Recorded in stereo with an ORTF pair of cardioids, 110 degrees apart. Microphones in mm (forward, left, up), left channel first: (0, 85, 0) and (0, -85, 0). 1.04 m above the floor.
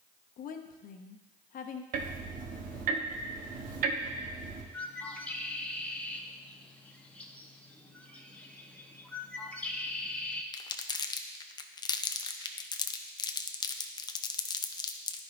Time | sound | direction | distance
0.4 | a woman speaking | 55° left | 1.0 m
1.9 | ticking | 55° right | 1.3 m
4.7 | a bird | 5° left | 1.0 m
10.5 | crumpling | 25° left | 0.6 m